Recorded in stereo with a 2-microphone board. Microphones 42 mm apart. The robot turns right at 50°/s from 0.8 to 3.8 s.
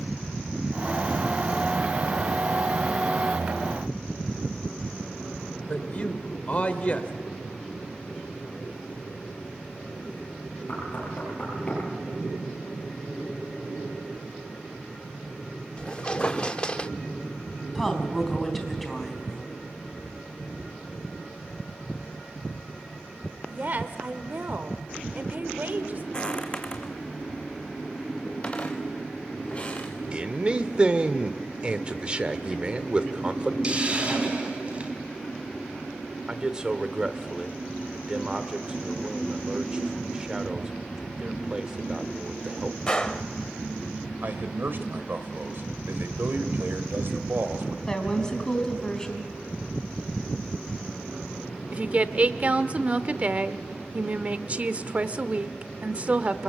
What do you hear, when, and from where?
5.7 s a man speaking: 35° left (ahead or behind), 1.7 m
10.7 s knocking: 30° left (ahead or behind), 7.5 m
15.8 s a squeak: 25° left (ahead or behind), 0.5 m
17.8 s a woman speaking: 5° left (ahead or behind), 3 m
23.5 s a woman speaking: 45° right (ahead or behind), 1.3 m
26.1 s footsteps: 25° left (ahead or behind), 1.2 m; by 30.0 s 30° left (ahead or behind), 3.5 m
30.1 s a man speaking: 30° right (ahead or behind), 1.1 m
33.6 s a hiss: 30° right (ahead or behind), 3.5 m
36.3 s a man speaking: 20° right (ahead or behind), 1.2 m
42.9 s a gunshot: 20° left (ahead or behind), 1.0 m
44.2 s a man speaking: 60° right (ahead or behind), 1.4 m
47.9 s a woman speaking: 15° left (ahead or behind), 3 m
51.7 s a woman speaking: 35° right (ahead or behind), 0.9 m